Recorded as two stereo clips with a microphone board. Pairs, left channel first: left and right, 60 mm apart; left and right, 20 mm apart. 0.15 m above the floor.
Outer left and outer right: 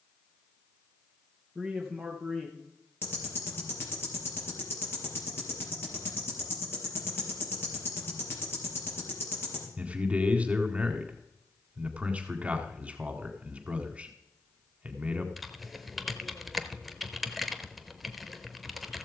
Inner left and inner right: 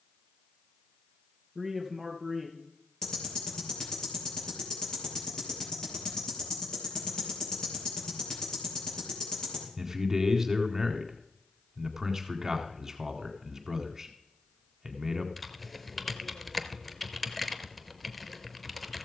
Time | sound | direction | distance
1.6 | a man speaking | centre (ahead or behind) | 2.5 m
3.0 | ticking | 40° left (ahead or behind) | 3.5 m
9.8 | a man speaking | 20° right (ahead or behind) | 1.3 m
15.4 | typing on a keyboard | centre (ahead or behind) | 0.7 m